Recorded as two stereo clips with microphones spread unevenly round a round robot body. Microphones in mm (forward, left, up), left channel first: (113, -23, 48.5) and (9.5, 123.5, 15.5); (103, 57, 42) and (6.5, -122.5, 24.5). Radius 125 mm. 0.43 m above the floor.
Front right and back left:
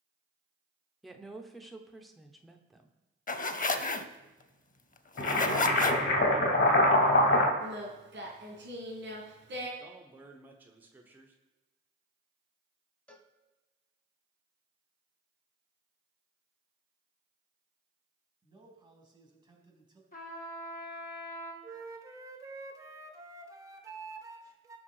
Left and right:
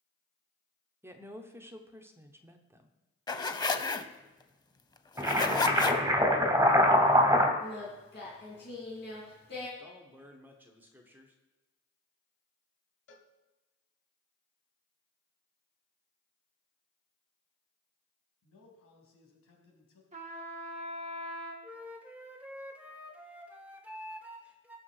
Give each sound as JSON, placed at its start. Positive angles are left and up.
{"t": 1.0, "sound": "a woman speaking", "azimuth_deg": -170, "distance_m": 0.8}
{"t": 3.3, "sound": "a zipper", "azimuth_deg": -10, "distance_m": 0.8}
{"t": 5.2, "sound": "boiling", "azimuth_deg": -40, "distance_m": 2.5}
{"t": 7.6, "sound": "singing", "azimuth_deg": 110, "distance_m": 3.5}
{"t": 9.8, "sound": "a man speaking", "azimuth_deg": 175, "distance_m": 1.3}
{"t": 13.1, "sound": "a cowbell", "azimuth_deg": 30, "distance_m": 1.1}
{"t": 18.4, "sound": "a man speaking", "azimuth_deg": 60, "distance_m": 3.5}
{"t": 20.1, "sound": "a trumpet", "azimuth_deg": -90, "distance_m": 1.7}
{"t": 21.6, "sound": "a flute", "azimuth_deg": 165, "distance_m": 0.9}